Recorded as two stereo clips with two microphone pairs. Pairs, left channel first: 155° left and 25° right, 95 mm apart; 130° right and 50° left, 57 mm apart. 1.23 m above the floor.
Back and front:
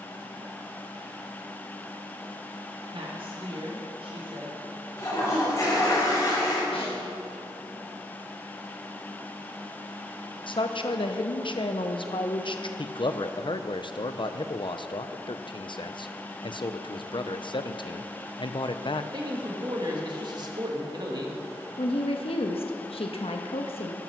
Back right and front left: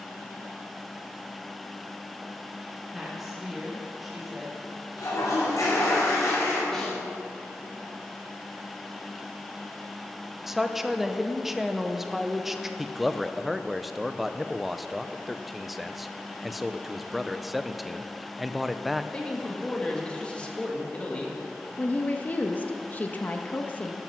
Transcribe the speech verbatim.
"That's weird," she said. Such are the hidden channels by which Pete Glover at the hardware store bought Nippewa stock at thirteen cents and sold it to his brother at seventeen and bought it back thinking for boarders was just a sport in Italy. When he refused, she tried coaxing.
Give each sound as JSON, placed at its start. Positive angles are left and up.
{"t": 2.9, "sound": "a woman speaking", "azimuth_deg": -40, "distance_m": 4.0}
{"t": 5.0, "sound": "a toilet flushing", "azimuth_deg": -145, "distance_m": 5.5}
{"t": 6.7, "sound": "a snare drum", "azimuth_deg": 150, "distance_m": 4.5}
{"t": 10.5, "sound": "a woman speaking", "azimuth_deg": 135, "distance_m": 0.9}
{"t": 12.8, "sound": "a man speaking", "azimuth_deg": 140, "distance_m": 0.6}
{"t": 19.1, "sound": "a man speaking", "azimuth_deg": -65, "distance_m": 2.0}
{"t": 21.8, "sound": "a woman speaking", "azimuth_deg": 170, "distance_m": 1.2}